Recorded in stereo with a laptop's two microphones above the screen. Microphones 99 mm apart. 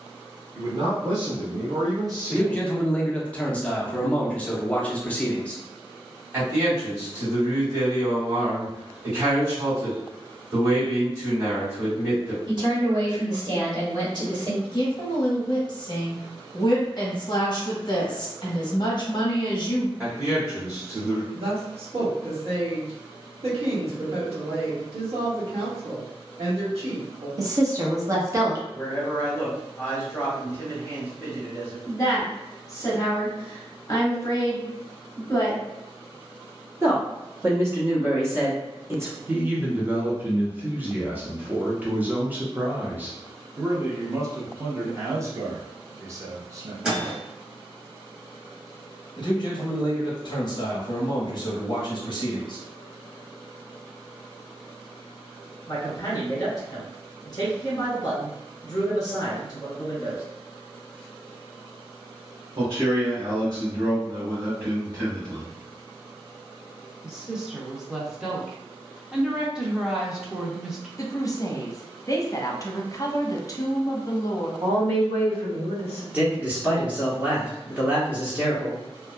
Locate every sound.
0.6 s a man speaking: 85° right, 1.5 m; by 2.7 s 10° left (ahead or behind), 0.6 m
2.3 s a man speaking: 10° left (ahead or behind), 0.5 m
6.3 s a man speaking: 30° right (ahead or behind), 1.3 m
12.5 s a woman speaking: 50° right (ahead or behind), 1.6 m
14.6 s a woman speaking: 45° left (ahead or behind), 0.9 m
20.0 s a man speaking: 15° right (ahead or behind), 0.7 m
21.3 s a woman speaking: 75° right (ahead or behind), 1.7 m
27.4 s a woman speaking: 35° right (ahead or behind), 0.6 m
28.7 s a man speaking: 25° left (ahead or behind), 1.0 m
31.9 s a woman speaking: 35° left (ahead or behind), 0.9 m
36.8 s a woman speaking: 25° right (ahead or behind), 0.8 m
39.3 s a man speaking: 20° right (ahead or behind), 0.7 m
43.6 s a man speaking: 30° right (ahead or behind), 0.6 m
46.8 s a microwave: 10° right (ahead or behind), 0.9 m
49.2 s a man speaking: 45° left (ahead or behind), 0.9 m
55.7 s a man speaking: 40° left (ahead or behind), 1.1 m
62.5 s a man speaking: 40° right (ahead or behind), 1.0 m
67.0 s a woman speaking: 5° right (ahead or behind), 0.5 m
71.0 s a woman speaking: 35° left (ahead or behind), 0.6 m
74.6 s a woman speaking: 65° right (ahead or behind), 1.7 m
76.1 s a man speaking: 15° right (ahead or behind), 0.9 m